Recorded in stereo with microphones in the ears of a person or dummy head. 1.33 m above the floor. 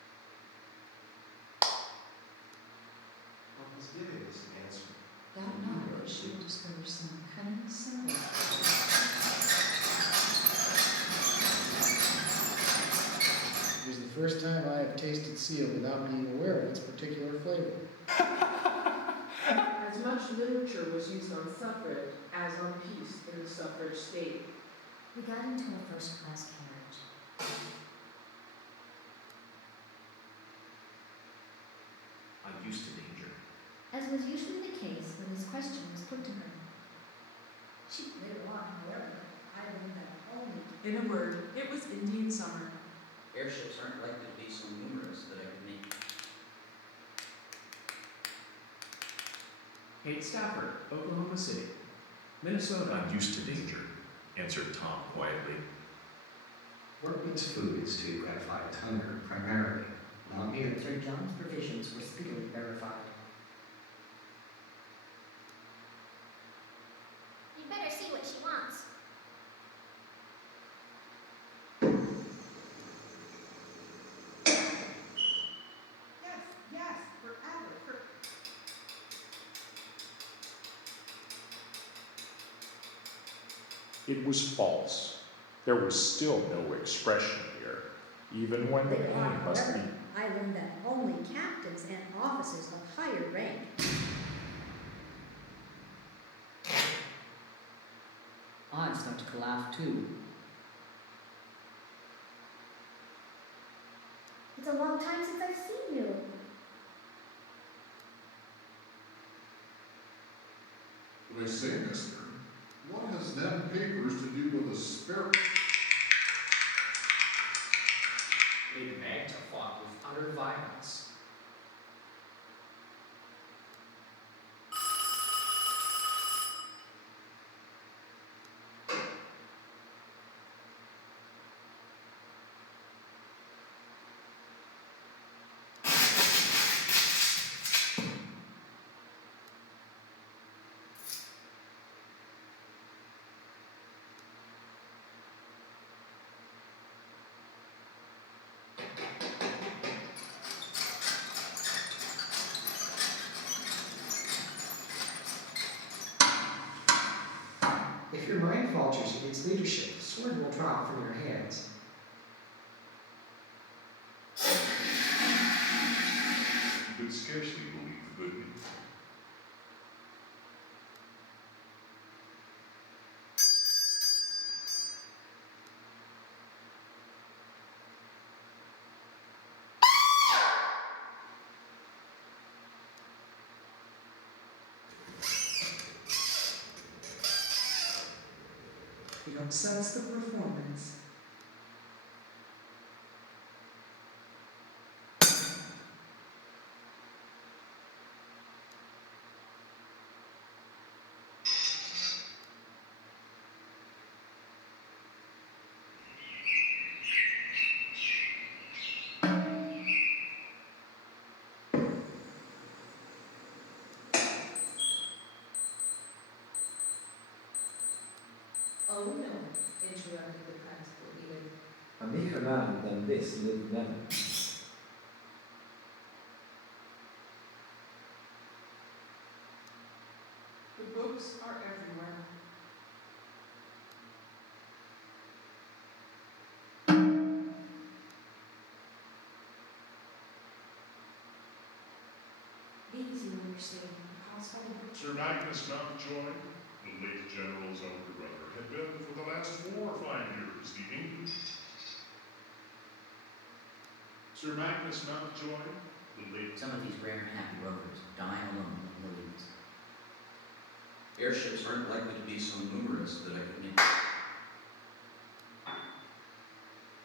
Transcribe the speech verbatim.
What was giving this answer? That knowledge you will discover some cunning symbols. It was the first time I have tasted seal without being aware of its particular flavor. As much literature was used on suffrage as on peace in the suffrage state. We got into a first-class carriage. I'm used to danger. As was usually the case when this question was put to her. She later on, however, I learned that only. In a word, it was Indian summer. Airships aren't likely to be so numerous that I could make. Kate Stafford, Oklahoma City, Minnesota. I'm used to danger, answered Tom quietly. Workman's food is to gratify its hunger primarily, not merely. Sir John's provisions were speedily verified. You better see what she wants. It was false. There was still no expression here, even when the aim must be. I learned that only captains and officers of higher rank. I started to laugh too. It's a long time since I've seen you. What I say, mister? What has them papers to do with a spare? Lady Magda fought with utter violence. If your mind falters against leadership, the sword will drop from your hands. You could scarcely believe the good news. It upsets the performance. Oh no, interrupted the principal leader. A meeker man than this lived never. The books are everywhere. These, you understand, are caused by the butcher. Sir Magnus Mountjoy, the late general's elder brother, had been for the last four or five years the English. Sir Magnus Mountjoy, the late. Some of these rare happy rovers die alone in millions. Airships aren't likely to be so numerous that I could make.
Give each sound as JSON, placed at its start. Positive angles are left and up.
{"t": 1.6, "sound": "a clap", "side_deg": -10, "distance_m": 0.5}
{"t": 3.5, "sound": "a man speaking", "side_deg": 60, "distance_m": 3.0}
{"t": 5.3, "sound": "a woman speaking", "side_deg": -25, "distance_m": 1.5}
{"t": 8.1, "sound": "cutlery clinking", "side_deg": -50, "distance_m": 0.7}
{"t": 13.8, "sound": "a man speaking", "side_deg": -25, "distance_m": 1.0}
{"t": 18.1, "sound": "laughter", "side_deg": 50, "distance_m": 0.7}
{"t": 19.8, "sound": "a woman speaking", "side_deg": -10, "distance_m": 2.5}
{"t": 25.1, "sound": "a woman speaking", "side_deg": 70, "distance_m": 1.0}
{"t": 27.4, "sound": "a snare drum", "side_deg": -15, "distance_m": 1.9}
{"t": 32.4, "sound": "a man speaking", "side_deg": 30, "distance_m": 1.2}
{"t": 33.9, "sound": "a woman speaking", "side_deg": 25, "distance_m": 1.6}
{"t": 38.2, "sound": "a woman speaking", "side_deg": -45, "distance_m": 1.8}
{"t": 40.8, "sound": "a woman speaking", "side_deg": 65, "distance_m": 1.3}
{"t": 43.3, "sound": "a man speaking", "side_deg": 40, "distance_m": 1.6}
{"t": 45.8, "sound": "tapping", "side_deg": 70, "distance_m": 0.6}
{"t": 50.0, "sound": "a woman speaking", "side_deg": 65, "distance_m": 0.8}
{"t": 52.9, "sound": "a man speaking", "side_deg": -75, "distance_m": 1.1}
{"t": 57.0, "sound": "a man speaking", "side_deg": 75, "distance_m": 2.5}
{"t": 60.8, "sound": "a man speaking", "side_deg": 15, "distance_m": 2.0}
{"t": 67.5, "sound": "a woman speaking", "side_deg": -70, "distance_m": 0.7}
{"t": 71.8, "sound": "a crack", "side_deg": -55, "distance_m": 2.0}
{"t": 76.2, "sound": "a woman speaking", "side_deg": -20, "distance_m": 1.4}
{"t": 78.2, "sound": "ticking", "side_deg": -50, "distance_m": 2.5}
{"t": 84.1, "sound": "a man speaking", "side_deg": 10, "distance_m": 0.6}
{"t": 88.9, "sound": "a woman speaking", "side_deg": -50, "distance_m": 0.7}
{"t": 93.8, "sound": "an explosion", "side_deg": -55, "distance_m": 0.9}
{"t": 96.6, "sound": "tape being pulled", "side_deg": 25, "distance_m": 1.0}
{"t": 98.7, "sound": "a man speaking", "side_deg": -25, "distance_m": 0.9}
{"t": 104.6, "sound": "a woman speaking", "side_deg": -10, "distance_m": 1.5}
{"t": 111.3, "sound": "a man speaking", "side_deg": -50, "distance_m": 3.0}
{"t": 115.3, "sound": "typing on a keyboard", "side_deg": 50, "distance_m": 1.0}
{"t": 118.7, "sound": "a man speaking", "side_deg": 0, "distance_m": 3.0}
{"t": 124.7, "sound": "a phone ringing", "side_deg": 10, "distance_m": 1.0}
{"t": 128.9, "sound": "a gunshot", "side_deg": -15, "distance_m": 2.5}
{"t": 135.8, "sound": "crumpling", "side_deg": 20, "distance_m": 1.1}
{"t": 140.9, "sound": "keys jangling", "side_deg": 75, "distance_m": 1.1}
{"t": 148.8, "sound": "running footsteps", "side_deg": -45, "distance_m": 2.5}
{"t": 150.2, "sound": "cutlery clinking", "side_deg": 65, "distance_m": 0.8}
{"t": 156.2, "sound": "tapping", "side_deg": -75, "distance_m": 0.8}
{"t": 158.1, "sound": "a man speaking", "side_deg": -50, "distance_m": 1.3}
{"t": 164.4, "sound": "a toilet flushing", "side_deg": 60, "distance_m": 3.0}
{"t": 166.9, "sound": "a man speaking", "side_deg": 15, "distance_m": 1.1}
{"t": 168.6, "sound": "a microwave", "side_deg": 85, "distance_m": 1.8}
{"t": 173.4, "sound": "a doorbell", "side_deg": 35, "distance_m": 2.5}
{"t": 179.8, "sound": "a scream", "side_deg": 30, "distance_m": 1.0}
{"t": 184.9, "sound": "a squeak", "side_deg": -60, "distance_m": 0.8}
{"t": 189.3, "sound": "a woman speaking", "side_deg": -55, "distance_m": 0.9}
{"t": 195.2, "sound": "breaking glass", "side_deg": 10, "distance_m": 0.8}
{"t": 201.4, "sound": "a squeak", "side_deg": -40, "distance_m": 0.8}
{"t": 205.9, "sound": "a bird", "side_deg": 45, "distance_m": 3.0}
{"t": 209.2, "sound": "a snare drum", "side_deg": 5, "distance_m": 0.6}
{"t": 211.7, "sound": "a crack", "side_deg": 30, "distance_m": 0.8}
{"t": 214.6, "sound": "an alarm clock", "side_deg": 50, "distance_m": 1.4}
{"t": 218.9, "sound": "a woman speaking", "side_deg": 30, "distance_m": 2.5}
{"t": 222.0, "sound": "a man speaking", "side_deg": -5, "distance_m": 1.4}
{"t": 224.1, "sound": "a clunk", "side_deg": 0, "distance_m": 2.5}
{"t": 230.8, "sound": "a woman speaking", "side_deg": 30, "distance_m": 3.0}
{"t": 236.9, "sound": "a snare drum", "side_deg": -25, "distance_m": 3.0}
{"t": 242.9, "sound": "a woman speaking", "side_deg": -45, "distance_m": 1.1}
{"t": 244.9, "sound": "a man speaking", "side_deg": 50, "distance_m": 2.5}
{"t": 251.3, "sound": "a squeak", "side_deg": 60, "distance_m": 2.0}
{"t": 254.3, "sound": "a man speaking", "side_deg": -25, "distance_m": 3.0}
{"t": 256.6, "sound": "a man speaking", "side_deg": -15, "distance_m": 2.0}
{"t": 261.2, "sound": "a man speaking", "side_deg": 55, "distance_m": 3.0}
{"t": 263.8, "sound": "a clap", "side_deg": 0, "distance_m": 0.7}
{"t": 265.6, "sound": "a piano", "side_deg": 30, "distance_m": 3.0}